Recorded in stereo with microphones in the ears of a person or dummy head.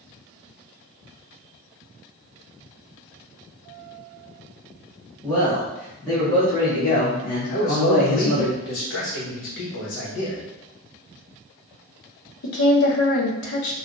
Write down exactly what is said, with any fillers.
Well, they were both ready to go, and I was on the way, slowly his mother. leaving, distrusting these people as I did. He came to her and touched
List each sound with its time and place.
5.2 s a man speaking: 5° right (ahead or behind), 1.2 m; by 8.5 s 85° left, 0.9 m
7.5 s a man speaking: 65° left (ahead or behind), 1.3 m
12.4 s a woman speaking: 60° left (ahead or behind), 0.7 m